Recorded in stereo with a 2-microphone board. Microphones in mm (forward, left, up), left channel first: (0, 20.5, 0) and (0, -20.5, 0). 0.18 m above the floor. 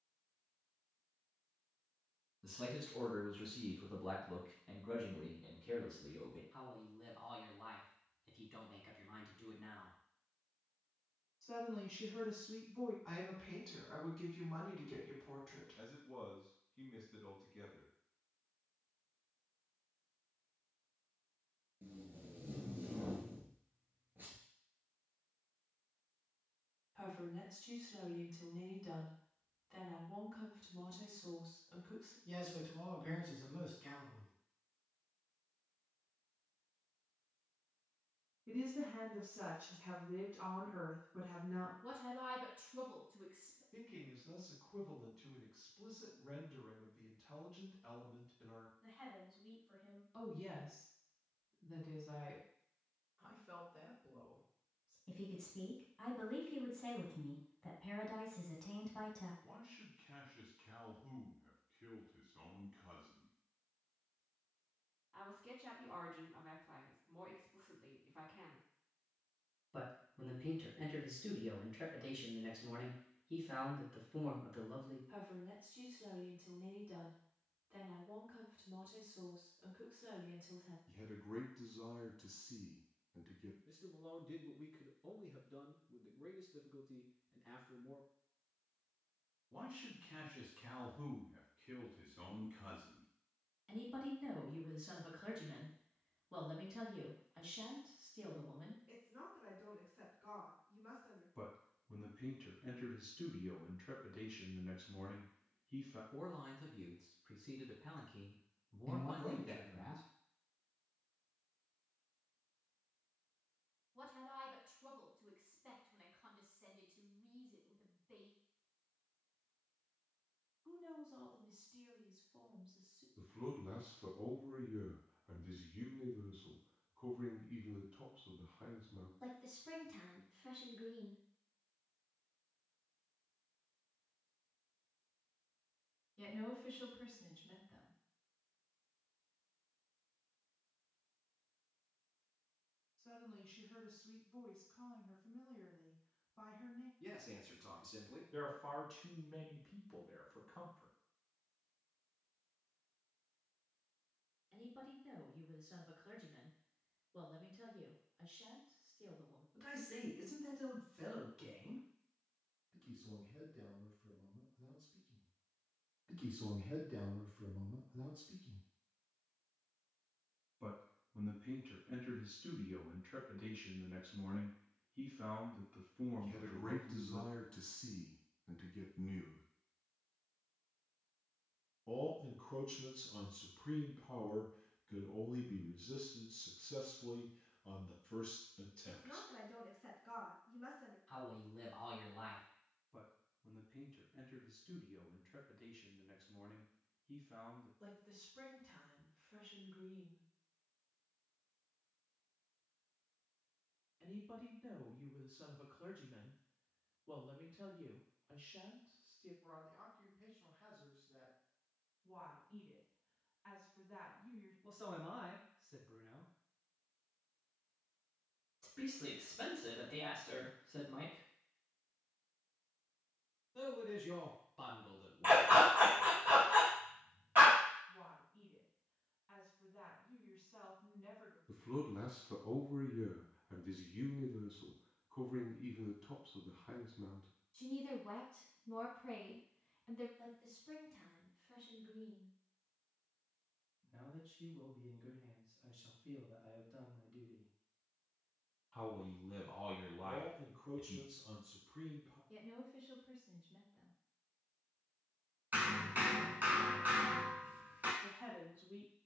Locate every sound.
2.4 s a man speaking: centre (ahead or behind), 1.5 m; by 6.4 s 5° left (ahead or behind), 1.6 m
6.5 s a man speaking: centre (ahead or behind), 1.1 m
11.4 s a woman speaking: centre (ahead or behind), 1.1 m
13.1 s a woman speaking: 5° left (ahead or behind), 1.6 m
15.8 s a man speaking: 5° left (ahead or behind), 1.6 m
21.8 s tape being pulled: 55° right (ahead or behind), 0.7 m
26.9 s a woman speaking: 10° right (ahead or behind), 1.8 m
32.2 s a man speaking: 10° left (ahead or behind), 1.8 m
38.5 s a woman speaking: 40° right (ahead or behind), 1.4 m
41.8 s a woman speaking: 45° right (ahead or behind), 1.8 m
43.7 s a man speaking: 5° right (ahead or behind), 1.6 m
48.8 s a woman speaking: 5° right (ahead or behind), 1.8 m
50.1 s a woman speaking: 5° right (ahead or behind), 1.2 m
53.2 s a woman speaking: 25° right (ahead or behind), 1.9 m
55.1 s a woman speaking: 15° left (ahead or behind), 1.0 m
59.4 s a man speaking: 20° right (ahead or behind), 1.1 m
65.1 s a woman speaking: 30° right (ahead or behind), 1.5 m
69.7 s a man speaking: 20° right (ahead or behind), 1.2 m
75.1 s a woman speaking: 45° right (ahead or behind), 1.9 m
80.9 s a man speaking: centre (ahead or behind), 1.0 m
83.7 s a man speaking: 10° right (ahead or behind), 1.1 m
89.5 s a man speaking: 30° right (ahead or behind), 1.2 m
93.7 s a woman speaking: 15° right (ahead or behind), 1.5 m
98.9 s a woman speaking: 40° right (ahead or behind), 1.9 m
101.3 s a man speaking: 15° right (ahead or behind), 1.0 m
106.1 s a man speaking: 10° right (ahead or behind), 1.2 m
108.9 s a man speaking: 15° left (ahead or behind), 1.0 m
114.0 s a woman speaking: 30° right (ahead or behind), 1.2 m
120.7 s a woman speaking: 20° right (ahead or behind), 1.0 m
123.2 s a man speaking: 30° right (ahead or behind), 1.2 m
129.2 s a woman speaking: 15° right (ahead or behind), 1.2 m
136.2 s a woman speaking: 10° left (ahead or behind), 1.8 m
143.0 s a woman speaking: 15° left (ahead or behind), 1.2 m
147.0 s a man speaking: centre (ahead or behind), 1.8 m
148.3 s a man speaking: 5° left (ahead or behind), 1.2 m
154.5 s a woman speaking: 25° right (ahead or behind), 1.8 m
159.5 s a man speaking: 15° right (ahead or behind), 2.0 m
162.7 s a man speaking: 5° left (ahead or behind), 1.8 m
166.1 s a man speaking: 30° right (ahead or behind), 1.6 m
170.6 s a man speaking: 40° right (ahead or behind), 1.4 m
176.2 s a man speaking: 20° left (ahead or behind), 1.2 m
181.9 s a man speaking: 20° left (ahead or behind), 1.1 m
188.8 s a woman speaking: 5° right (ahead or behind), 1.6 m
191.1 s a man speaking: 10° left (ahead or behind), 1.7 m
192.9 s a man speaking: centre (ahead or behind), 1.0 m
197.8 s a woman speaking: 20° right (ahead or behind), 2.0 m
204.0 s a woman speaking: 35° right (ahead or behind), 1.8 m
209.4 s a man speaking: 10° right (ahead or behind), 1.9 m
212.0 s a woman speaking: 5° left (ahead or behind), 1.7 m
214.6 s a man speaking: 10° right (ahead or behind), 1.0 m
218.6 s a woman speaking: 10° left (ahead or behind), 1.3 m
223.6 s a man speaking: 5° left (ahead or behind), 1.0 m
225.2 s a dog barking: 55° right (ahead or behind), 1.4 m
227.9 s a woman speaking: 20° left (ahead or behind), 1.7 m
231.5 s a man speaking: 10° right (ahead or behind), 1.1 m
237.5 s a woman speaking: 25° left (ahead or behind), 1.2 m
240.2 s a woman speaking: centre (ahead or behind), 1.5 m
243.8 s a man speaking: 20° right (ahead or behind), 2.0 m
248.7 s a man speaking: 15° left (ahead or behind), 1.1 m
250.0 s a man speaking: 20° right (ahead or behind), 1.2 m
252.3 s a woman speaking: 20° right (ahead or behind), 1.6 m
255.5 s hammering: 50° right (ahead or behind), 0.8 m
258.0 s a woman speaking: 35° right (ahead or behind), 1.9 m